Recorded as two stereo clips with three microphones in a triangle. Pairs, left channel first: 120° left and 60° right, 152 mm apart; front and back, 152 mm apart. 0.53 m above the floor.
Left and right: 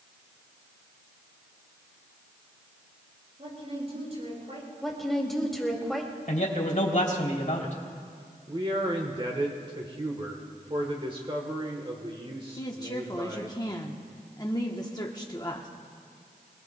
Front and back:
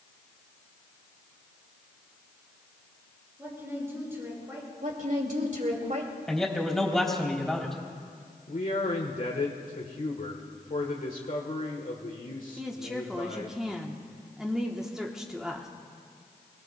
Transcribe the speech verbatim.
What can I do to requite what can I do to requite And yet there was no blasphemy about it. We are indebted to Huber for the discovery of the use Be as made cheerful by... as you can, and leave the search to us.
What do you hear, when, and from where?
3.4 s a woman speaking: 105° right, 6.5 m
4.8 s a woman speaking: 150° right, 2.5 m
6.3 s a man speaking: 90° left, 2.5 m
8.5 s a man speaking: 10° right, 1.5 m
12.6 s a woman speaking: 100° left, 1.1 m